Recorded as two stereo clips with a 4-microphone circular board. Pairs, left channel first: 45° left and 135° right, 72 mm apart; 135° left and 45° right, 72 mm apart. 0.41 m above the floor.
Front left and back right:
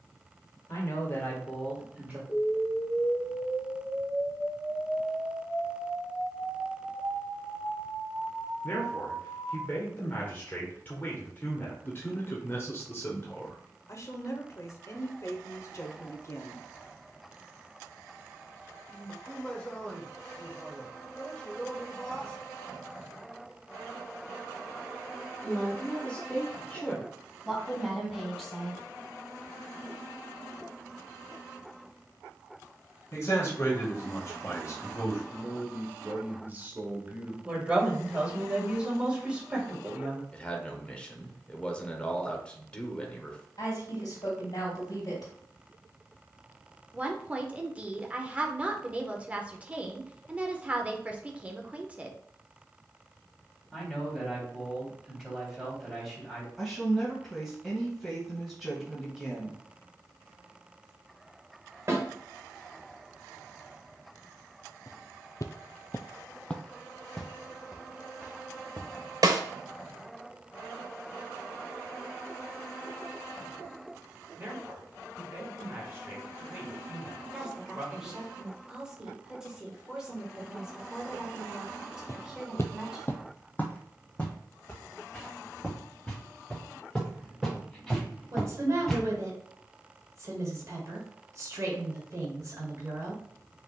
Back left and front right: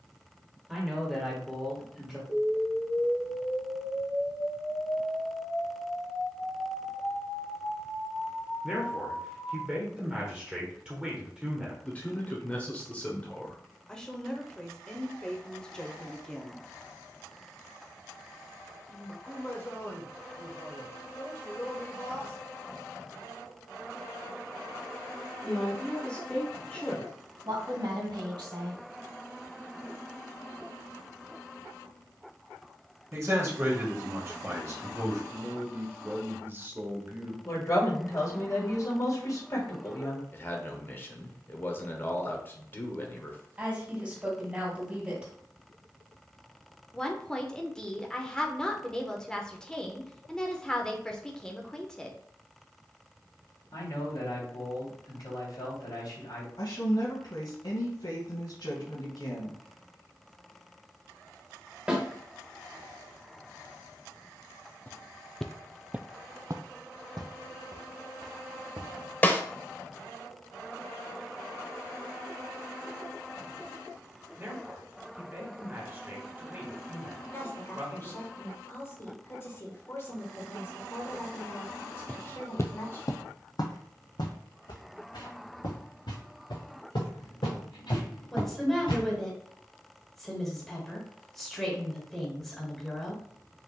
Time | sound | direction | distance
0.7 | a man speaking | 45° left | 1.9 m
2.3 | an explosion | 120° left | 3 m
8.6 | a man speaking | 20° left | 1.2 m
11.8 | a man speaking | 75° left | 1.0 m
13.9 | a woman speaking | 60° left | 1.0 m
18.9 | a man speaking | 105° left | 1.3 m
25.4 | a woman speaking | 85° left | 1.5 m
27.4 | a woman speaking | 45° right | 2.5 m
33.1 | a man speaking | straight ahead | 2 m
35.3 | a man speaking | 85° right | 1.1 m
37.5 | a woman speaking | 155° left | 1.8 m
40.3 | a man speaking | 105° left | 1.0 m
43.6 | a woman speaking | 20° left | 2.5 m
46.9 | a woman speaking | 165° right | 0.7 m
53.7 | a man speaking | 140° left | 3 m
56.6 | a woman speaking | 135° left | 2 m
61.9 | a snare drum | 115° right | 1.6 m
64.9 | footsteps | 75° left | 0.7 m
69.2 | a snare drum | 160° right | 0.6 m
74.4 | a man speaking | 90° right | 1.7 m
77.3 | a woman speaking | 150° left | 1.4 m
82.1 | footsteps | 65° left | 0.6 m
88.3 | a woman speaking | 140° right | 1.8 m